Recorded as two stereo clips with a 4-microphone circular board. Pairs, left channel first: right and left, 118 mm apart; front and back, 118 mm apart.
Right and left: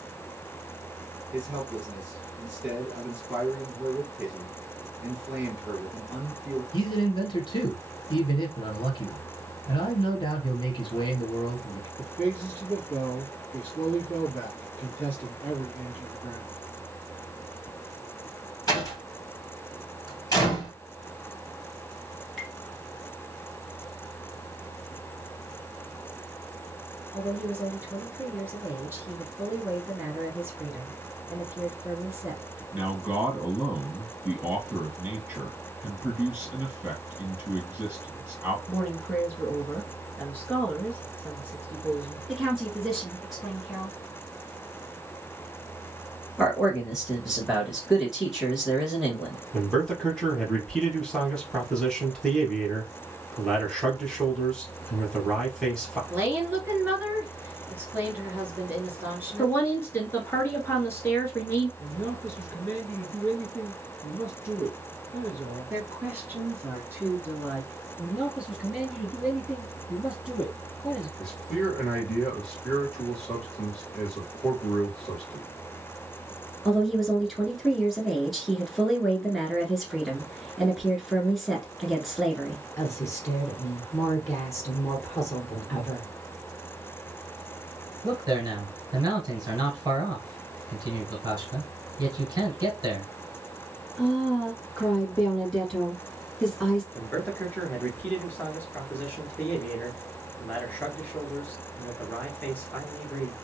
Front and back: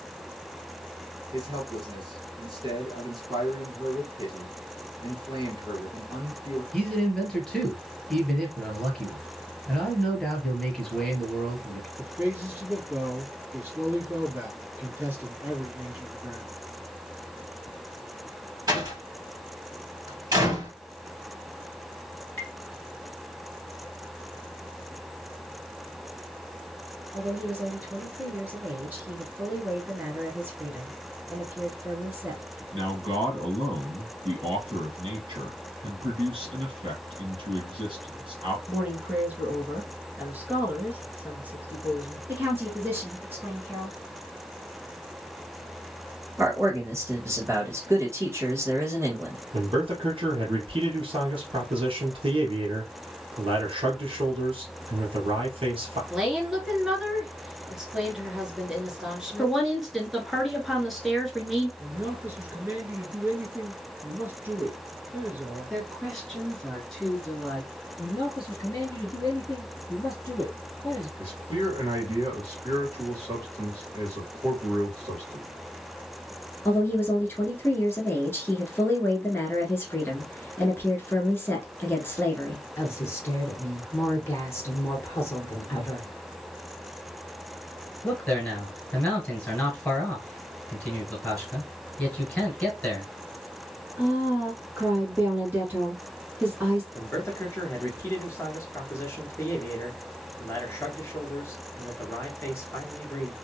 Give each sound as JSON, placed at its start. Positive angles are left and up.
{"t": 1.3, "sound": "a man speaking", "azimuth_deg": 160, "distance_m": 2.0}
{"t": 6.7, "sound": "a man speaking", "azimuth_deg": -85, "distance_m": 1.5}
{"t": 12.0, "sound": "a man speaking", "azimuth_deg": -135, "distance_m": 1.6}
{"t": 18.7, "sound": "a door slam", "azimuth_deg": -135, "distance_m": 2.0}
{"t": 22.4, "sound": "tapping", "azimuth_deg": 0, "distance_m": 1.6}
{"t": 27.1, "sound": "a woman speaking", "azimuth_deg": 135, "distance_m": 1.2}
{"t": 32.7, "sound": "a man speaking", "azimuth_deg": 165, "distance_m": 2.0}
{"t": 38.7, "sound": "a woman speaking", "azimuth_deg": -135, "distance_m": 1.2}
{"t": 42.3, "sound": "a woman speaking", "azimuth_deg": 170, "distance_m": 1.1}
{"t": 46.4, "sound": "a man speaking", "azimuth_deg": 175, "distance_m": 1.6}
{"t": 49.5, "sound": "a man speaking", "azimuth_deg": -170, "distance_m": 1.8}
{"t": 56.1, "sound": "a woman speaking", "azimuth_deg": 110, "distance_m": 1.1}
{"t": 59.4, "sound": "a woman speaking", "azimuth_deg": -90, "distance_m": 1.2}
{"t": 61.8, "sound": "a man speaking", "azimuth_deg": -130, "distance_m": 1.2}
{"t": 65.7, "sound": "a woman speaking", "azimuth_deg": 80, "distance_m": 1.1}
{"t": 68.0, "sound": "a man speaking", "azimuth_deg": 15, "distance_m": 1.8}
{"t": 71.2, "sound": "a man speaking", "azimuth_deg": -175, "distance_m": 2.0}
{"t": 76.7, "sound": "a woman speaking", "azimuth_deg": 0, "distance_m": 1.1}
{"t": 82.8, "sound": "a woman speaking", "azimuth_deg": -45, "distance_m": 1.4}
{"t": 88.0, "sound": "a man speaking", "azimuth_deg": 70, "distance_m": 1.6}
{"t": 94.0, "sound": "a woman speaking", "azimuth_deg": -165, "distance_m": 1.6}
{"t": 96.9, "sound": "a man speaking", "azimuth_deg": -35, "distance_m": 1.2}